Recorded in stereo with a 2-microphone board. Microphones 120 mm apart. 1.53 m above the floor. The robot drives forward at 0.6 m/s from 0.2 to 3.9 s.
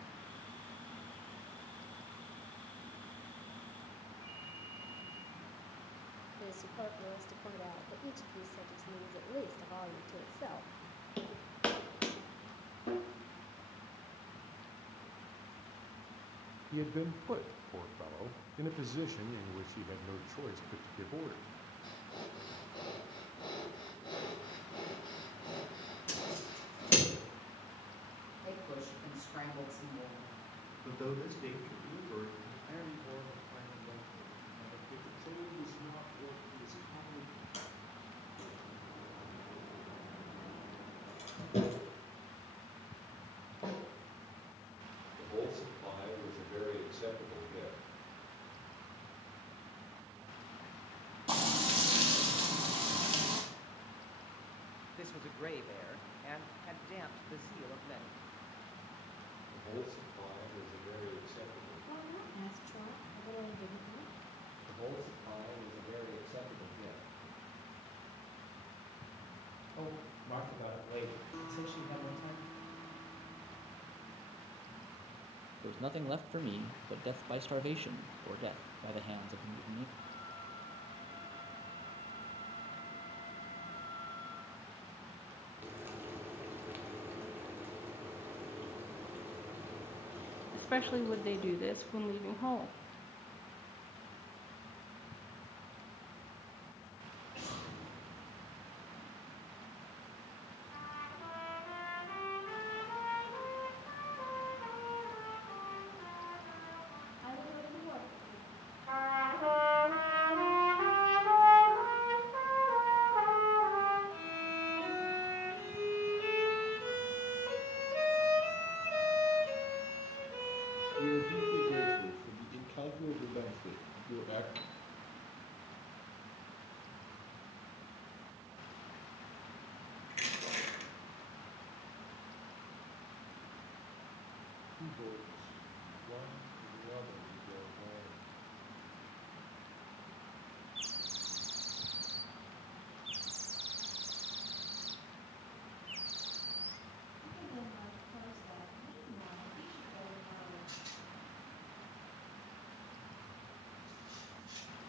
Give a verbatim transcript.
It is superfluous to point out that each of these sets needs at least a volume to itself. He had been put, poor fellow, in a position in which he had no choice but to give orders. They pushed and scrambled some more. But though this danger be averted, the iron bar of the final level, if the probe is not working as commonly. The whole supply was a very acceptable gift. This was a grave air, and had damped the zeal of many. The whole supply was a very acceptable. Why not? Asked Trot, a little indignantly. The whole supply was a very acceptable gift. Oh, Martha got up late and said she had no time. There was nothing left for me but death by starvation or death by the hands of the mutineer. Especially would they do this when leaving home. I will go to the wharf with you. We are deeply grateful for the incalculable benefit of your act. Two boats, one and the other will go home. Agamemnon proposed that, meanwhile, he should go with Paris.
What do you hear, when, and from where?
4.2 s a ringtone: 45° right (ahead or behind), 5 m
6.4 s a woman speaking: 30° left (ahead or behind), 0.6 m
11.2 s hammering: 10° left (ahead or behind), 1.3 m
12.9 s a thud: 70° left (ahead or behind), 5 m
16.7 s a man speaking: 30° right (ahead or behind), 0.6 m
21.8 s breathing: 40° left (ahead or behind), 1.4 m
26.1 s scissors: 20° left (ahead or behind), 6 m
28.4 s a woman speaking: 30° left (ahead or behind), 5.5 m
30.8 s a man speaking: 15° left (ahead or behind), 3 m
32.4 s a man speaking: 5° left (ahead or behind), 1.7 m
34.9 s a man speaking: 75° left (ahead or behind), 3.5 m
37.5 s a sliding door: 65° left (ahead or behind), 3.5 m
43.6 s a snare drum: 35° left (ahead or behind), 3.5 m
45.2 s a man speaking: 5° right (ahead or behind), 4.5 m
51.3 s frying: 50° right (ahead or behind), 2.5 m
55.0 s a man speaking: 10° left (ahead or behind), 0.7 m
59.5 s a man speaking: 40° left (ahead or behind), 3 m
61.9 s a woman speaking: 75° left (ahead or behind), 1.5 m
64.7 s a man speaking: 50° right (ahead or behind), 1.5 m
69.8 s a man speaking: 80° left, 2.5 m
71.3 s a guitar: 25° left (ahead or behind), 1.6 m
75.6 s a man speaking: 55° right (ahead or behind), 0.5 m
80.0 s a flute: 15° left (ahead or behind), 6 m
85.6 s frying: 20° right (ahead or behind), 1.2 m
90.5 s a woman speaking: 15° left (ahead or behind), 0.6 m
97.3 s an explosion: 80° left, 3 m
100.7 s a trumpet: 20° left (ahead or behind), 3 m
107.2 s a woman speaking: 40° left (ahead or behind), 3.5 m
108.9 s a trumpet: 35° right (ahead or behind), 2 m
114.1 s a violin: 20° right (ahead or behind), 2.5 m
121.0 s a man speaking: 70° left (ahead or behind), 1.2 m
124.5 s a piano: 65° right (ahead or behind), 0.8 m
130.1 s crushing: 65° right (ahead or behind), 1.6 m
134.8 s a man speaking: 80° right, 1.0 m
140.8 s a bird: 55° right (ahead or behind), 0.6 m
147.2 s a woman speaking: 45° left (ahead or behind), 3 m
150.7 s a rattle: 35° right (ahead or behind), 6 m